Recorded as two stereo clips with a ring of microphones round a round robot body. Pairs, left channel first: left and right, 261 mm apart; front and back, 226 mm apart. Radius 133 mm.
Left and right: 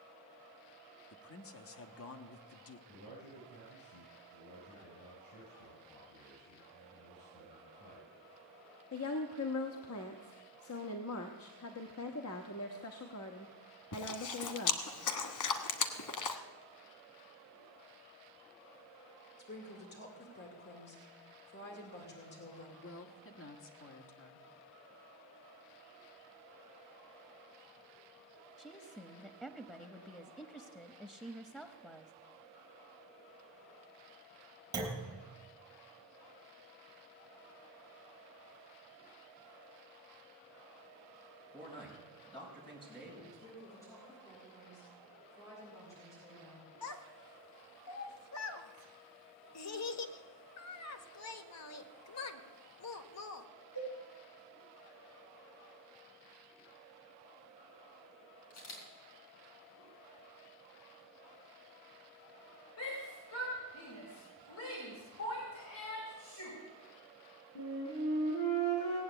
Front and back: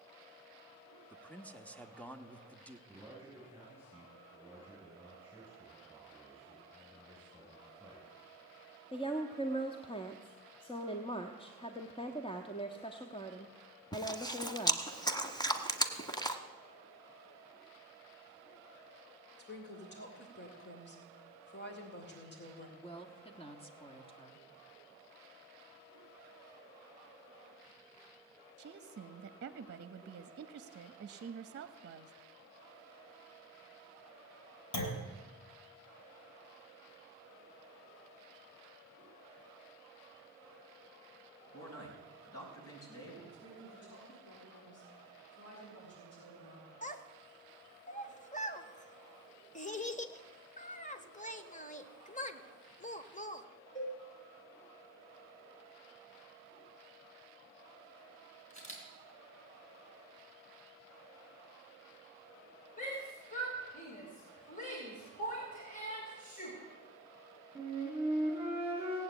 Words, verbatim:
The princess had gone with the duke. The larger the county seat, the larger the non-church population and the more settled type. The young primrose plants, sown in March, had been planted out in their special garden and are looking well. Sprinkle the top with breadcrumbs, fried in butter until then. Wealth had not spoiled her. She assumed that everybody would be as interested as she herself was. More night. Doctor Pink's name. That's great, Molly. Come on, more, more. Mister Penis, please point and shoot.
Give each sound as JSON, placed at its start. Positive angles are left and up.
{"t": 1.1, "sound": "a man speaking", "azimuth_deg": 80, "distance_m": 1.0}
{"t": 2.9, "sound": "a man speaking", "azimuth_deg": 100, "distance_m": 7.0}
{"t": 8.9, "sound": "a woman speaking", "azimuth_deg": 65, "distance_m": 1.1}
{"t": 13.9, "sound": "chewing", "azimuth_deg": 70, "distance_m": 1.3}
{"t": 19.4, "sound": "a woman speaking", "azimuth_deg": 40, "distance_m": 3.0}
{"t": 22.8, "sound": "a woman speaking", "azimuth_deg": 60, "distance_m": 1.6}
{"t": 28.6, "sound": "a woman speaking", "azimuth_deg": 175, "distance_m": 0.7}
{"t": 34.7, "sound": "a clunk", "azimuth_deg": -15, "distance_m": 3.0}
{"t": 41.5, "sound": "a man speaking", "azimuth_deg": 20, "distance_m": 5.5}
{"t": 43.3, "sound": "a woman speaking", "azimuth_deg": 10, "distance_m": 6.5}
{"t": 46.8, "sound": "a child speaking", "azimuth_deg": 60, "distance_m": 1.4}
{"t": 53.8, "sound": "a cowbell", "azimuth_deg": 70, "distance_m": 7.5}
{"t": 58.5, "sound": "a camera shutter", "azimuth_deg": 60, "distance_m": 4.0}
{"t": 62.8, "sound": "a shout", "azimuth_deg": 55, "distance_m": 3.0}
{"t": 67.5, "sound": "a flute", "azimuth_deg": 100, "distance_m": 6.0}